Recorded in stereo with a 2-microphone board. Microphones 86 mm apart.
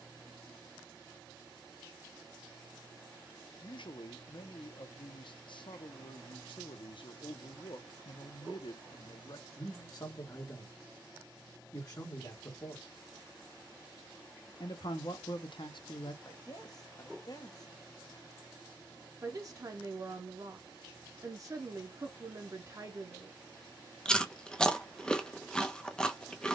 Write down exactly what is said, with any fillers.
Usually, many of these subtler utilities are overlooked and omitted in the record. Mm, something I don't. You've shown me that before. And upon what will the tax be levied? Yes, yes. By this time they were on the rock, and suddenly Hook remembered Tiger Lily.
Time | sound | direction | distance
3.6 | a man speaking | 65° left (ahead or behind) | 0.6 m
9.6 | a man speaking | 45° left (ahead or behind) | 1.1 m
14.6 | a man speaking | 60° left (ahead or behind) | 0.5 m
16.2 | a woman speaking | 45° left (ahead or behind) | 0.8 m
19.2 | a woman speaking | 40° right (ahead or behind) | 0.5 m
24.1 | chewing | 10° left (ahead or behind) | 0.5 m